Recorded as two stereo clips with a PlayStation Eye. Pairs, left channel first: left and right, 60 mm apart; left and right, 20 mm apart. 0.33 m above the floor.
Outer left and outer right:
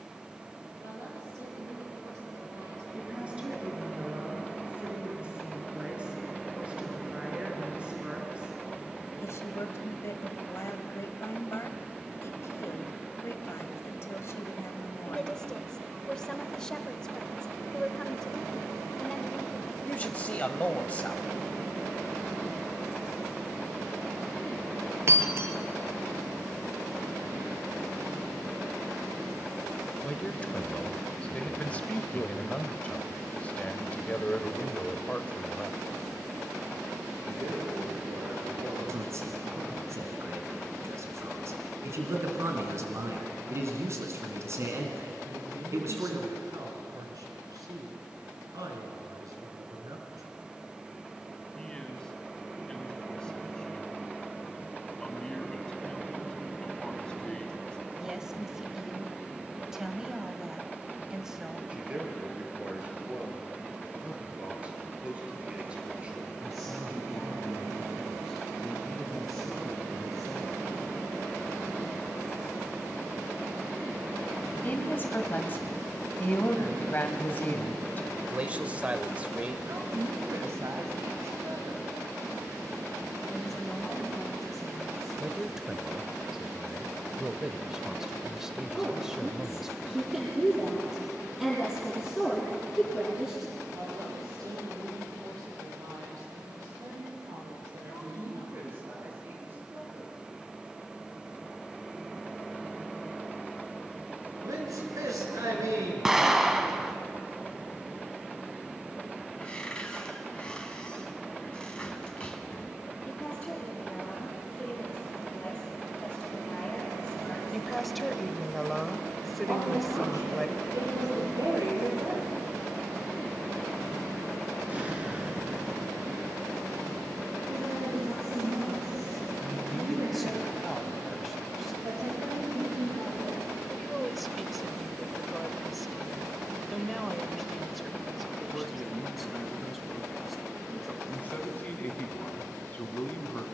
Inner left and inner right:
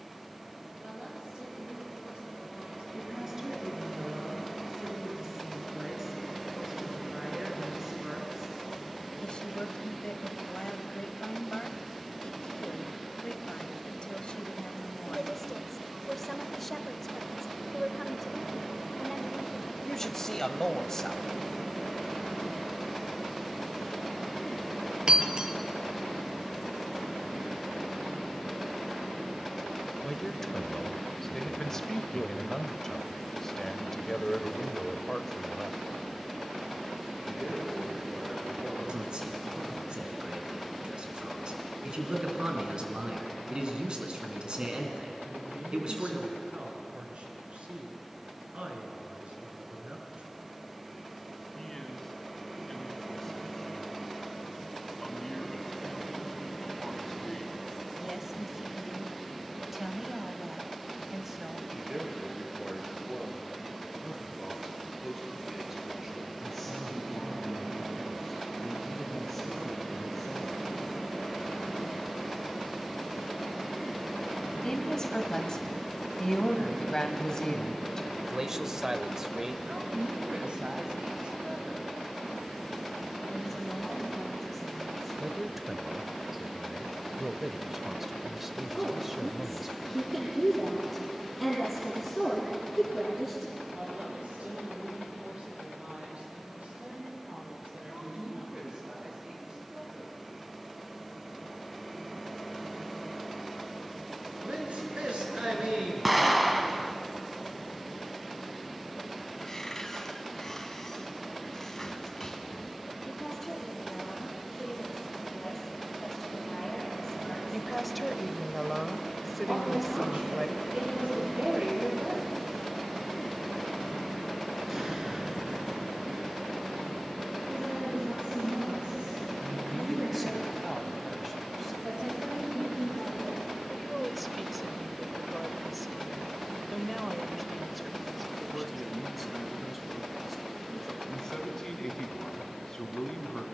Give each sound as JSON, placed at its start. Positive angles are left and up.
{"t": 0.8, "sound": "a woman speaking", "side_deg": -50, "distance_m": 8.0}
{"t": 2.9, "sound": "a woman speaking", "side_deg": -20, "distance_m": 4.0}
{"t": 9.2, "sound": "a woman speaking", "side_deg": 50, "distance_m": 1.8}
{"t": 15.1, "sound": "a woman speaking", "side_deg": 10, "distance_m": 0.9}
{"t": 19.8, "sound": "a man speaking", "side_deg": 25, "distance_m": 1.3}
{"t": 25.1, "sound": "breaking glass", "side_deg": -45, "distance_m": 1.5}
{"t": 30.0, "sound": "a man speaking", "side_deg": 20, "distance_m": 1.5}
{"t": 31.3, "sound": "a man speaking", "side_deg": 25, "distance_m": 1.3}
{"t": 37.2, "sound": "a man speaking", "side_deg": -75, "distance_m": 7.0}
{"t": 38.9, "sound": "a man speaking", "side_deg": -50, "distance_m": 3.5}
{"t": 45.2, "sound": "a man speaking", "side_deg": -75, "distance_m": 4.0}
{"t": 51.5, "sound": "a man speaking", "side_deg": 15, "distance_m": 1.9}
{"t": 58.0, "sound": "a woman speaking", "side_deg": -10, "distance_m": 1.9}
{"t": 61.7, "sound": "a man speaking", "side_deg": -20, "distance_m": 5.0}
{"t": 66.4, "sound": "a woman speaking", "side_deg": 0, "distance_m": 6.5}
{"t": 74.6, "sound": "a woman speaking", "side_deg": 30, "distance_m": 2.0}
{"t": 78.2, "sound": "a man speaking", "side_deg": -25, "distance_m": 1.2}
{"t": 79.7, "sound": "a woman speaking", "side_deg": -50, "distance_m": 1.8}
{"t": 83.3, "sound": "a woman speaking", "side_deg": 5, "distance_m": 6.5}
{"t": 85.2, "sound": "a man speaking", "side_deg": -10, "distance_m": 0.9}
{"t": 88.7, "sound": "a woman speaking", "side_deg": -10, "distance_m": 7.0}
{"t": 93.7, "sound": "a woman speaking", "side_deg": -75, "distance_m": 9.0}
{"t": 97.8, "sound": "a woman speaking", "side_deg": -40, "distance_m": 7.0}
{"t": 104.4, "sound": "a man speaking", "side_deg": -65, "distance_m": 5.0}
{"t": 106.0, "sound": "an explosion", "side_deg": -10, "distance_m": 1.6}
{"t": 109.4, "sound": "a cupboard door", "side_deg": 20, "distance_m": 2.5}
{"t": 113.1, "sound": "a woman speaking", "side_deg": 15, "distance_m": 8.0}
{"t": 117.5, "sound": "a woman speaking", "side_deg": 0, "distance_m": 1.2}
{"t": 119.5, "sound": "a woman speaking", "side_deg": -80, "distance_m": 9.0}
{"t": 124.7, "sound": "an explosion", "side_deg": -25, "distance_m": 2.0}
{"t": 127.5, "sound": "a woman speaking", "side_deg": -55, "distance_m": 5.5}
{"t": 129.4, "sound": "a man speaking", "side_deg": 0, "distance_m": 2.5}
{"t": 131.8, "sound": "a woman speaking", "side_deg": -55, "distance_m": 8.5}
{"t": 133.7, "sound": "a woman speaking", "side_deg": 0, "distance_m": 1.1}
{"t": 138.5, "sound": "a man speaking", "side_deg": 0, "distance_m": 2.0}
{"t": 141.1, "sound": "a man speaking", "side_deg": 30, "distance_m": 3.0}